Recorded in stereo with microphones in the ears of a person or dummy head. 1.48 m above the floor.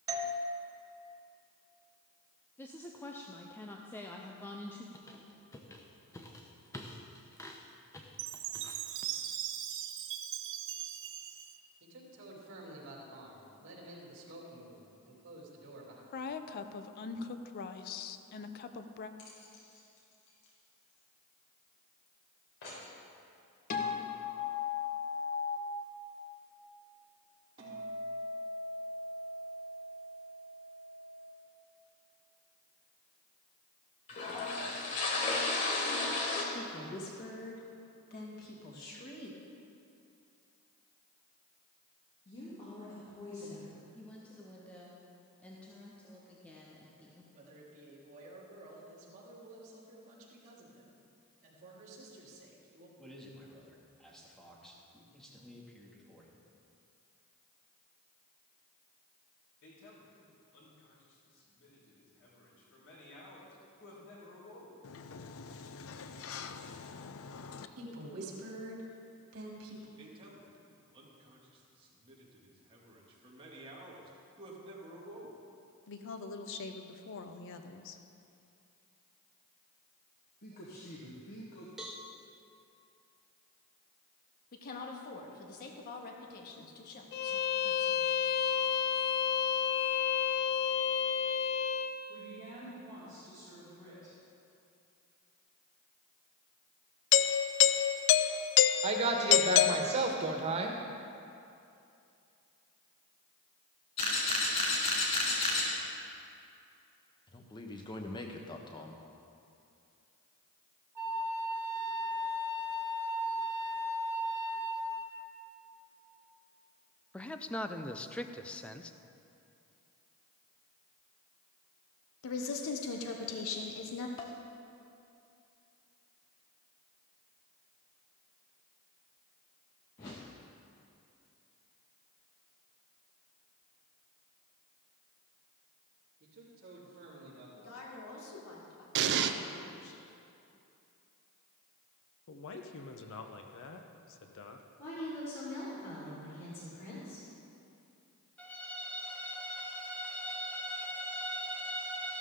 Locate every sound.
0.1 s a doorbell: 20° right (ahead or behind), 0.8 m
2.6 s a woman speaking: 10° left (ahead or behind), 0.7 m
4.9 s a squeak: 15° left (ahead or behind), 0.9 m
8.2 s a chime: 65° right (ahead or behind), 0.6 m
11.8 s a man speaking: 70° right (ahead or behind), 3 m
16.1 s a woman speaking: 50° left (ahead or behind), 0.8 m
19.2 s keys jangling: 70° left (ahead or behind), 4 m
23.7 s a guitar: 45° left (ahead or behind), 1.4 m
27.6 s a guitar: 30° right (ahead or behind), 4 m
34.1 s a toilet flushing: 40° left (ahead or behind), 1.6 m
36.5 s a woman speaking: 50° left (ahead or behind), 2 m
42.2 s a woman speaking: 30° left (ahead or behind), 3 m
43.9 s a woman speaking: 5° left (ahead or behind), 1.4 m
47.3 s a man speaking: 40° right (ahead or behind), 3 m
53.0 s a man speaking: 5° left (ahead or behind), 2.5 m
59.6 s a man speaking: 65° left (ahead or behind), 5 m
64.8 s a sliding door: 65° left (ahead or behind), 0.6 m
67.8 s a woman speaking: 75° right (ahead or behind), 3 m
70.0 s a man speaking: 30° right (ahead or behind), 2.5 m
75.9 s a woman speaking: 60° left (ahead or behind), 0.9 m
80.4 s a man speaking: 50° left (ahead or behind), 1.4 m
81.8 s a cowbell: centre (ahead or behind), 0.8 m
84.5 s a woman speaking: 50° left (ahead or behind), 1.7 m
87.1 s a violin: 55° left (ahead or behind), 0.7 m
92.1 s a woman speaking: 20° left (ahead or behind), 5.5 m
97.1 s a doorbell: 60° left (ahead or behind), 0.6 m
98.8 s a woman speaking: 35° right (ahead or behind), 1.3 m
104.0 s a camera shutter: 35° left (ahead or behind), 2.5 m
107.3 s a man speaking: 20° left (ahead or behind), 1.1 m
111.0 s a flute: 15° right (ahead or behind), 1.9 m
117.1 s a man speaking: 5° left (ahead or behind), 0.6 m
122.2 s a woman speaking: 75° left (ahead or behind), 0.9 m
124.2 s dishes clattering: 20° left (ahead or behind), 0.7 m
130.0 s a whoosh: 15° left (ahead or behind), 0.8 m
136.2 s a man speaking: 50° right (ahead or behind), 3.5 m
137.6 s a woman speaking: 85° left, 3 m
138.9 s an explosion: 60° right (ahead or behind), 0.7 m
142.3 s a man speaking: 70° left (ahead or behind), 1.0 m
144.8 s a woman speaking: 55° left (ahead or behind), 4.5 m
148.4 s a violin: 5° left (ahead or behind), 0.8 m